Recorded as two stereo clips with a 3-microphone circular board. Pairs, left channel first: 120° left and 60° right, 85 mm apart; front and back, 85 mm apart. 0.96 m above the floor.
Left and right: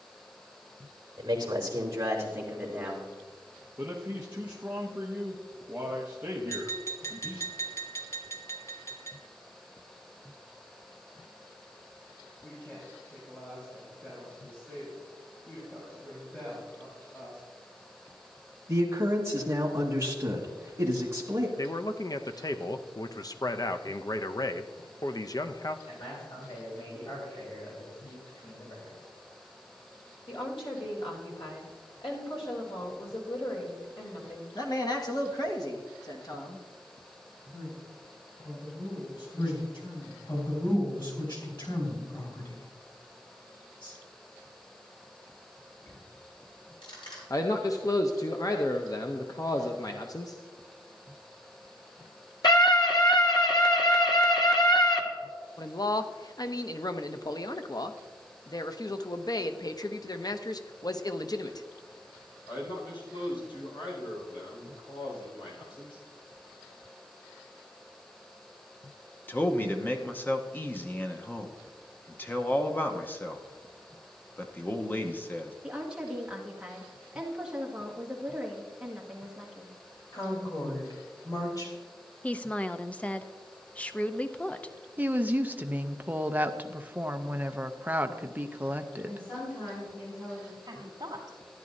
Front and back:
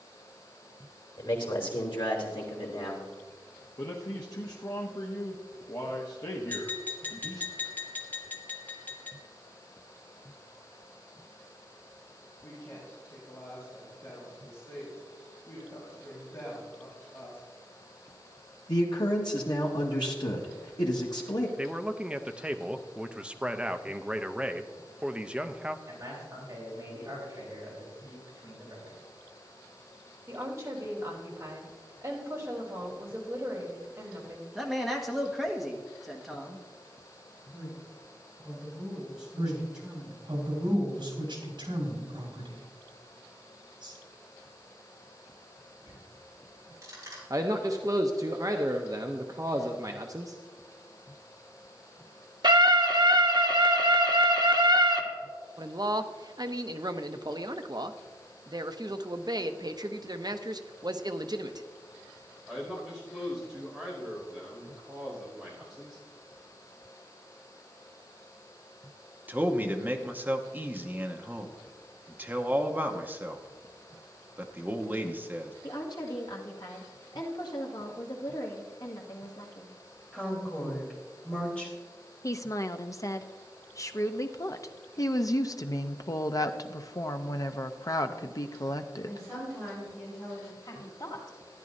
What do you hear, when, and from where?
1.2 s a man speaking: 25° right, 2.5 m; by 3.1 s 25° left, 2.5 m
3.8 s a man speaking: straight ahead, 1.2 m
6.5 s tapping: 65° left, 1.5 m
12.4 s a woman speaking: 50° left, 3.5 m
18.7 s a man speaking: 5° right, 1.5 m
21.6 s a man speaking: 105° left, 0.6 m
25.9 s a man speaking: 130° left, 4 m
30.3 s a woman speaking: 125° left, 3 m
34.5 s a man speaking: 90° left, 1.5 m
37.5 s a man speaking: 100° left, 5.5 m
39.4 s a man speaking: 155° left, 5 m
45.8 s ticking: 130° left, 4 m
47.3 s a man speaking: 150° left, 0.6 m
52.4 s a scream: 155° left, 1.6 m
55.6 s a man speaking: 155° left, 0.6 m
62.5 s a man speaking: 95° left, 5 m
69.3 s a man speaking: 145° left, 0.8 m
75.6 s a woman speaking: 20° left, 1.8 m
80.1 s a woman speaking: 75° left, 3.5 m
82.2 s a woman speaking: 45° left, 0.6 m
85.0 s a woman speaking: straight ahead, 0.5 m
89.1 s a woman speaking: 90° left, 5 m
90.7 s a woman speaking: 30° right, 2.5 m